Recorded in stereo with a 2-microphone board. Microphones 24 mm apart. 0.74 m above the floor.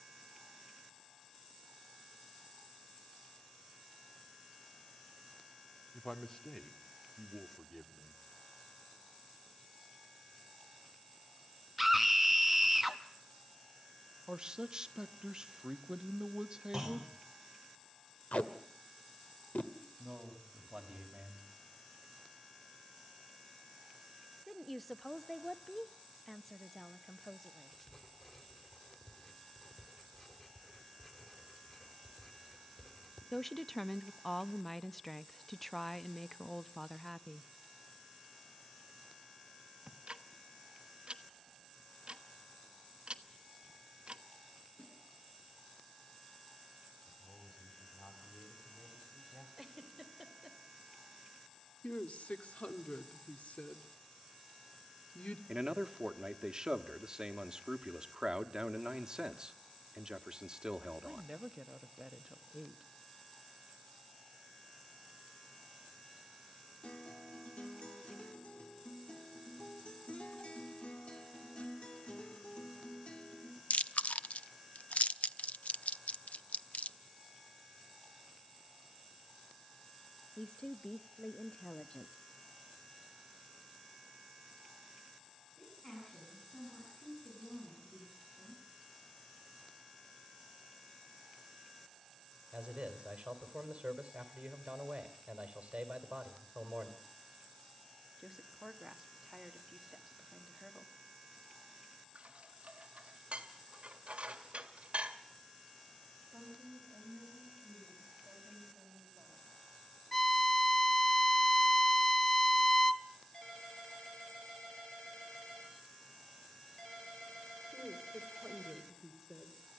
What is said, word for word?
If I mistake, you will forgive me. Are such specters frequent in the woods, Haywood? No, replied the ape man. Didn't you suppose they would be? Answered Adela composedly. So she determined with all her might and strength to try and make her old father happy. Suppose you should not be able to make it speak yet? Here's six hundred, he said. You'd... In another fortnight, they shoved her, the same unscrupulous crowd, down to nine cents, and Jefferson still held on. I never get out of bed until eight. He's too beastly intelligent. This action is somewhat too sublime, Beastron. As it is, I shall perform the service after you have gone away, and I shall stay by the body until morning. Joseph Poorgrass retired a few steps behind the hurdle. Something I've never seen stepping from the side. Here's six hundred, he said.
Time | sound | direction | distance
5.9 | a man speaking | 15° left (ahead or behind) | 1.7 m
11.8 | a scream | 10° right (ahead or behind) | 0.6 m
14.3 | a man speaking | 35° right (ahead or behind) | 1.1 m
16.7 | a clunk | 20° right (ahead or behind) | 3.5 m
18.3 | tape being pulled | 85° left | 1.5 m
20.0 | a man speaking | 35° right (ahead or behind) | 5 m
24.5 | a woman speaking | 5° left (ahead or behind) | 0.7 m
27.7 | writing | 25° left (ahead or behind) | 2.5 m
33.3 | a woman speaking | 10° left (ahead or behind) | 0.6 m
39.9 | ticking | 50° right (ahead or behind) | 1.2 m
44.8 | a snare drum | 85° left | 8.5 m
47.1 | a man speaking | 35° left (ahead or behind) | 3.5 m
49.6 | a giggle | 10° right (ahead or behind) | 2 m
51.8 | a woman speaking | 70° left (ahead or behind) | 1.6 m
55.5 | a man speaking | 30° right (ahead or behind) | 1.1 m
61.0 | a woman speaking | 30° right (ahead or behind) | 0.9 m
66.8 | a guitar | 50° left (ahead or behind) | 1.7 m
73.7 | chewing | 75° left (ahead or behind) | 0.7 m
80.4 | a woman speaking | 45° left (ahead or behind) | 0.7 m
85.6 | a woman speaking | 25° left (ahead or behind) | 8.5 m
92.5 | a man speaking | 55° right (ahead or behind) | 3 m
98.2 | a woman speaking | 15° right (ahead or behind) | 1.6 m
102.2 | dishes clattering | 55° right (ahead or behind) | 2.0 m
106.3 | a woman speaking | 35° right (ahead or behind) | 5.5 m
110.1 | a violin | 10° left (ahead or behind) | 0.6 m
113.3 | a ringtone | 30° left (ahead or behind) | 7.5 m
117.7 | a woman speaking | 30° right (ahead or behind) | 3 m